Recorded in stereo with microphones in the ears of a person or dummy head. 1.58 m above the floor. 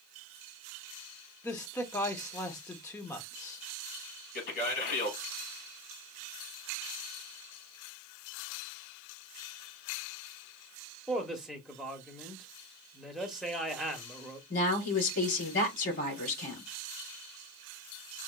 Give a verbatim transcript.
This thick ice lasted two months. Get the guy in the field. For the sake of argument, let us say I am a rogue. Now he was facing that survivor's camp.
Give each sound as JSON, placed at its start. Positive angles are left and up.
{"t": 1.4, "sound": "a man speaking", "side_deg": 10, "distance_m": 1.0}
{"t": 4.3, "sound": "a man speaking", "side_deg": 60, "distance_m": 4.0}
{"t": 11.1, "sound": "a woman speaking", "side_deg": -5, "distance_m": 1.1}
{"t": 14.5, "sound": "a woman speaking", "side_deg": 55, "distance_m": 4.5}